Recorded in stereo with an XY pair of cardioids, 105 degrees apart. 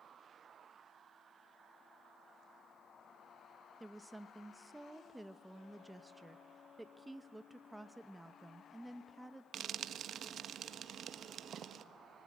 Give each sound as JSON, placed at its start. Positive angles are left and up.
{"t": 3.8, "sound": "a woman speaking", "azimuth_deg": -10, "distance_m": 0.9}
{"t": 9.5, "sound": "frying", "azimuth_deg": -60, "distance_m": 1.0}